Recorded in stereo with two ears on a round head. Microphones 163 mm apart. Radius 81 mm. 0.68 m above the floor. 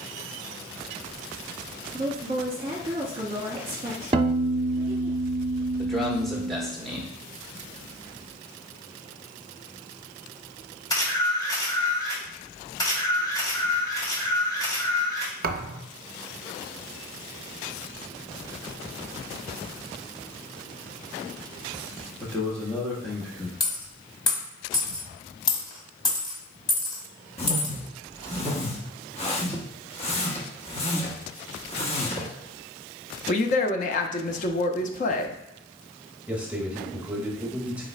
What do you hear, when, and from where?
1.9 s a woman speaking: 30° right (ahead or behind), 1.2 m
4.1 s a piano: 30° right (ahead or behind), 0.5 m
5.8 s a man speaking: centre (ahead or behind), 1.3 m
10.9 s a camera shutter: 20° left (ahead or behind), 1.9 m
15.4 s a thud: 50° right (ahead or behind), 0.5 m
22.2 s a man speaking: 5° left (ahead or behind), 1.0 m
23.6 s a dropped coin: 25° left (ahead or behind), 1.8 m
27.4 s a whoosh: 35° left (ahead or behind), 1.0 m
33.3 s a woman speaking: 40° left (ahead or behind), 0.6 m
36.3 s a man speaking: 5° right (ahead or behind), 0.9 m